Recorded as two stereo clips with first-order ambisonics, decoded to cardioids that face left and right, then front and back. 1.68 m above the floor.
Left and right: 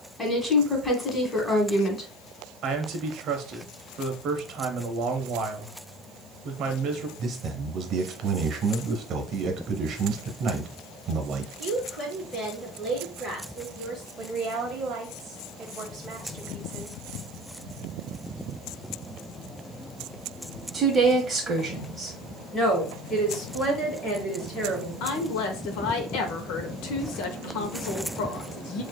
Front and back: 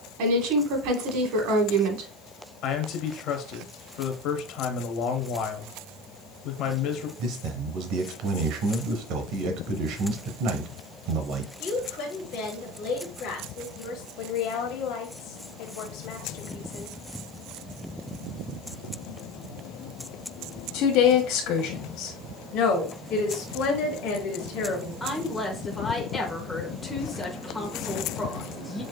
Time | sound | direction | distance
0.2 | a woman speaking | 170° left | 1.4 m
2.6 | a man speaking | 40° right | 0.9 m
7.2 | a man speaking | 145° right | 0.8 m
11.6 | a woman speaking | 15° left | 1.6 m
14.2 | a woman speaking | 25° right | 1.3 m
20.7 | a woman speaking | 15° right | 1.4 m
22.5 | a woman speaking | 15° left | 1.8 m
25.0 | a woman speaking | 85° left | 0.8 m